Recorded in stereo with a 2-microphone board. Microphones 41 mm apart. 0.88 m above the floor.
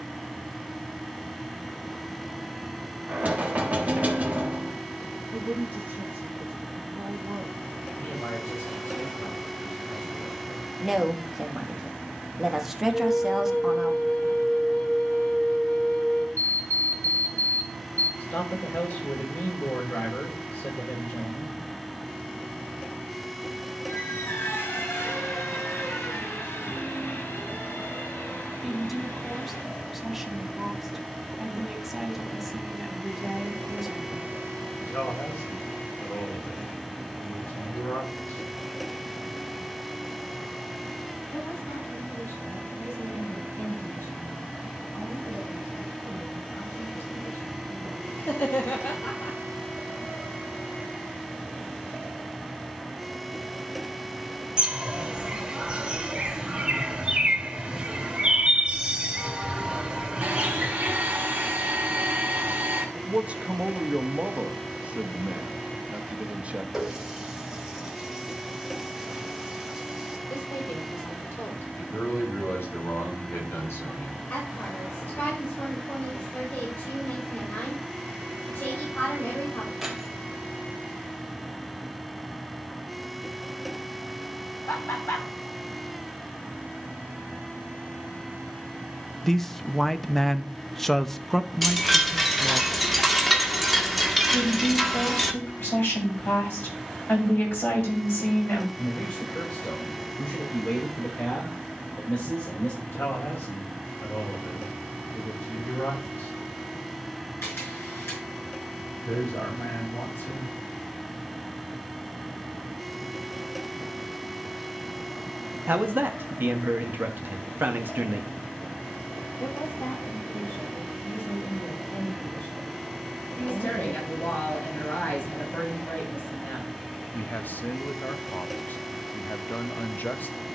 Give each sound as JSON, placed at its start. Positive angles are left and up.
{"t": 3.1, "sound": "knocking", "side_deg": -40, "distance_m": 1.6}
{"t": 5.3, "sound": "a woman speaking", "side_deg": -50, "distance_m": 1.0}
{"t": 8.0, "sound": "a man speaking", "side_deg": 75, "distance_m": 5.0}
{"t": 10.8, "sound": "a woman speaking", "side_deg": -10, "distance_m": 1.0}
{"t": 12.9, "sound": "a flute", "side_deg": 35, "distance_m": 1.6}
{"t": 16.4, "sound": "an alarm clock", "side_deg": 50, "distance_m": 1.9}
{"t": 18.2, "sound": "a man speaking", "side_deg": 55, "distance_m": 4.5}
{"t": 23.9, "sound": "a squeak", "side_deg": 65, "distance_m": 1.6}
{"t": 28.6, "sound": "a woman speaking", "side_deg": -5, "distance_m": 1.6}
{"t": 34.8, "sound": "a man speaking", "side_deg": 65, "distance_m": 3.5}
{"t": 41.3, "sound": "a woman speaking", "side_deg": 75, "distance_m": 5.5}
{"t": 48.2, "sound": "laughter", "side_deg": 60, "distance_m": 1.2}
{"t": 54.6, "sound": "a bird", "side_deg": -25, "distance_m": 1.1}
{"t": 60.2, "sound": "a blender", "side_deg": -45, "distance_m": 2.5}
{"t": 63.0, "sound": "a man speaking", "side_deg": -30, "distance_m": 0.9}
{"t": 66.7, "sound": "a running tap", "side_deg": -10, "distance_m": 2.0}
{"t": 70.3, "sound": "a woman speaking", "side_deg": 80, "distance_m": 3.5}
{"t": 71.8, "sound": "a man speaking", "side_deg": 75, "distance_m": 3.5}
{"t": 74.3, "sound": "a woman speaking", "side_deg": 50, "distance_m": 4.0}
{"t": 79.8, "sound": "keys jangling", "side_deg": -10, "distance_m": 1.2}
{"t": 84.7, "sound": "laughter", "side_deg": 80, "distance_m": 2.5}
{"t": 89.2, "sound": "a man speaking", "side_deg": 5, "distance_m": 0.6}
{"t": 91.6, "sound": "a chime", "side_deg": 5, "distance_m": 1.3}
{"t": 94.3, "sound": "a woman speaking", "side_deg": 65, "distance_m": 6.0}
{"t": 98.8, "sound": "a man speaking", "side_deg": 50, "distance_m": 4.0}
{"t": 102.8, "sound": "a man speaking", "side_deg": 70, "distance_m": 5.0}
{"t": 107.4, "sound": "a camera shutter", "side_deg": 85, "distance_m": 5.0}
{"t": 109.0, "sound": "a man speaking", "side_deg": 65, "distance_m": 6.5}
{"t": 115.7, "sound": "a man speaking", "side_deg": -55, "distance_m": 1.1}
{"t": 119.4, "sound": "a woman speaking", "side_deg": 60, "distance_m": 1.8}
{"t": 123.4, "sound": "a woman speaking", "side_deg": 50, "distance_m": 6.5}
{"t": 127.1, "sound": "a man speaking", "side_deg": 50, "distance_m": 0.7}